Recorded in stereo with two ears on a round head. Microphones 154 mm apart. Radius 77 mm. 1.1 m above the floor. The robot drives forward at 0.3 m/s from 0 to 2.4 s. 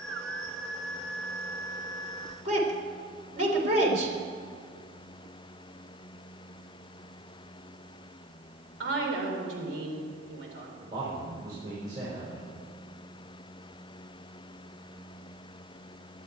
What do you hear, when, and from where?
2.5 s a woman speaking: 40° right (ahead or behind), 3 m
8.8 s a woman speaking: 80° right, 3.5 m
10.8 s a man speaking: 60° right (ahead or behind), 5 m